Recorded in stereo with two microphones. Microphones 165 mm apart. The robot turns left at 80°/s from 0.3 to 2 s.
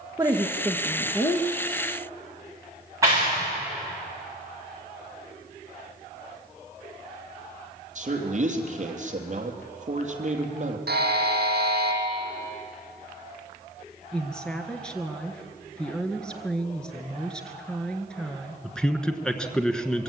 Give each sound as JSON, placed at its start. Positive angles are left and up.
{"t": 0.2, "sound": "a woman speaking", "azimuth_deg": -145, "distance_m": 1.3}
{"t": 3.0, "sound": "a clap", "side_deg": -20, "distance_m": 8.5}
{"t": 8.0, "sound": "a man speaking", "side_deg": -45, "distance_m": 3.0}
{"t": 10.9, "sound": "a buzzer", "side_deg": -80, "distance_m": 3.0}
{"t": 14.1, "sound": "a woman speaking", "side_deg": 5, "distance_m": 1.6}
{"t": 18.6, "sound": "a man speaking", "side_deg": 5, "distance_m": 1.1}